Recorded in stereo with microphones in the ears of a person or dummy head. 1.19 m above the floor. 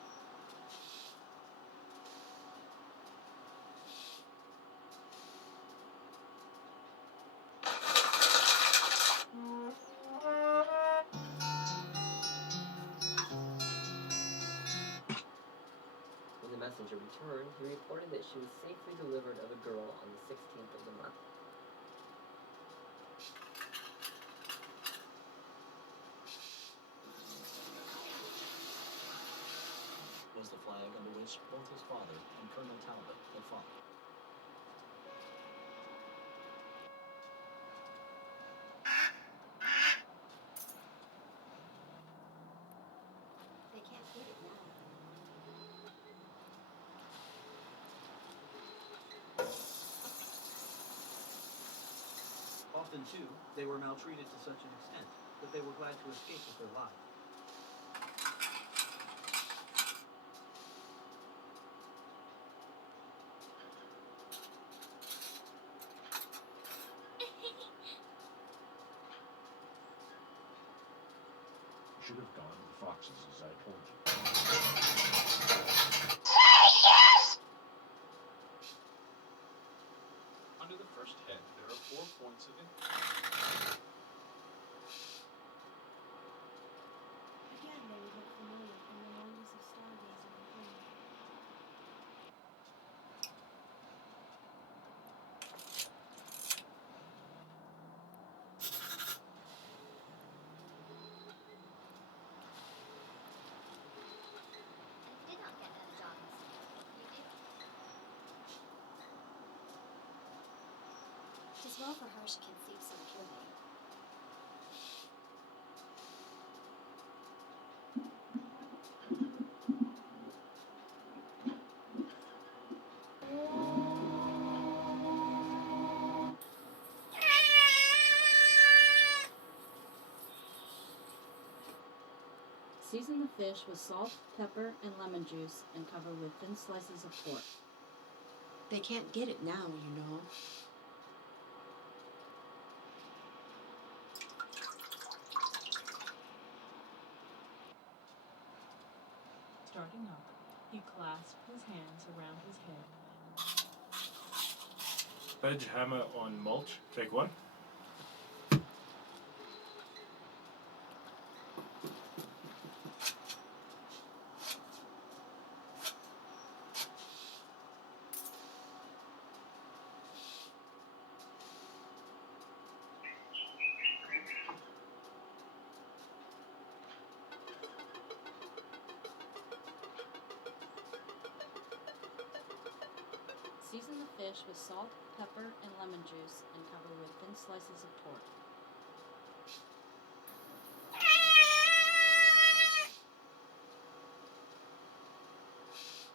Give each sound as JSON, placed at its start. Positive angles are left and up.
{"t": 7.6, "sound": "crushing", "side_deg": 35, "distance_m": 0.6}
{"t": 9.3, "sound": "a flute", "side_deg": 60, "distance_m": 0.6}
{"t": 11.1, "sound": "a guitar", "side_deg": -35, "distance_m": 1.6}
{"t": 15.1, "sound": "a splash", "side_deg": 5, "distance_m": 0.5}
{"t": 16.4, "sound": "a man speaking", "side_deg": -25, "distance_m": 1.2}
{"t": 23.4, "sound": "a dropped coin", "side_deg": -5, "distance_m": 1.2}
{"t": 27.0, "sound": "a toilet flushing", "side_deg": -30, "distance_m": 1.1}
{"t": 30.3, "sound": "a man speaking", "side_deg": -85, "distance_m": 1.3}
{"t": 35.0, "sound": "a flute", "side_deg": 15, "distance_m": 1.3}
{"t": 38.9, "sound": "a scream", "side_deg": -50, "distance_m": 1.7}
{"t": 40.6, "sound": "a dropped coin", "side_deg": -30, "distance_m": 1.9}
{"t": 43.7, "sound": "a woman speaking", "side_deg": -55, "distance_m": 1.5}
{"t": 49.4, "sound": "a running tap", "side_deg": 15, "distance_m": 0.7}
{"t": 52.7, "sound": "a man speaking", "side_deg": -40, "distance_m": 1.4}
{"t": 57.9, "sound": "a dropped coin", "side_deg": -40, "distance_m": 0.6}
{"t": 64.3, "sound": "cutlery clinking", "side_deg": -45, "distance_m": 0.6}
{"t": 67.2, "sound": "a giggle", "side_deg": -35, "distance_m": 0.8}
{"t": 72.0, "sound": "a man speaking", "side_deg": -25, "distance_m": 0.6}
{"t": 74.1, "sound": "ticking", "side_deg": -25, "distance_m": 0.7}
{"t": 76.2, "sound": "a scream", "side_deg": 10, "distance_m": 0.9}
{"t": 80.6, "sound": "a man speaking", "side_deg": -50, "distance_m": 1.7}
{"t": 82.8, "sound": "tearing paper", "side_deg": -40, "distance_m": 1.7}
{"t": 87.5, "sound": "a woman speaking", "side_deg": -45, "distance_m": 1.8}
{"t": 93.2, "sound": "dripping", "side_deg": -75, "distance_m": 0.7}
{"t": 95.4, "sound": "a camera shutter", "side_deg": -75, "distance_m": 1.4}
{"t": 98.6, "sound": "writing", "side_deg": -65, "distance_m": 1.2}
{"t": 105.0, "sound": "a woman speaking", "side_deg": -70, "distance_m": 1.3}
{"t": 111.6, "sound": "a woman speaking", "side_deg": 25, "distance_m": 0.7}
{"t": 118.0, "sound": "boiling", "side_deg": -40, "distance_m": 1.2}
{"t": 123.2, "sound": "singing", "side_deg": -50, "distance_m": 1.6}
{"t": 126.4, "sound": "a cat meowing", "side_deg": -35, "distance_m": 0.8}
{"t": 132.8, "sound": "a woman speaking", "side_deg": -60, "distance_m": 0.9}
{"t": 138.7, "sound": "a woman speaking", "side_deg": -55, "distance_m": 0.6}
{"t": 144.2, "sound": "dripping", "side_deg": -65, "distance_m": 0.9}
{"t": 149.7, "sound": "a woman speaking", "side_deg": -45, "distance_m": 1.7}
{"t": 153.4, "sound": "chewing", "side_deg": -65, "distance_m": 1.2}
{"t": 155.4, "sound": "hammering", "side_deg": -45, "distance_m": 0.8}
{"t": 161.6, "sound": "knocking", "side_deg": -70, "distance_m": 0.8}
{"t": 163.0, "sound": "scissors", "side_deg": -40, "distance_m": 0.9}
{"t": 168.1, "sound": "a dropped coin", "side_deg": 45, "distance_m": 0.6}
{"t": 173.0, "sound": "a bird", "side_deg": -10, "distance_m": 1.1}
{"t": 177.3, "sound": "a ringtone", "side_deg": -35, "distance_m": 1.5}
{"t": 183.6, "sound": "a woman speaking", "side_deg": 15, "distance_m": 0.6}
{"t": 190.3, "sound": "a cat meowing", "side_deg": -5, "distance_m": 1.5}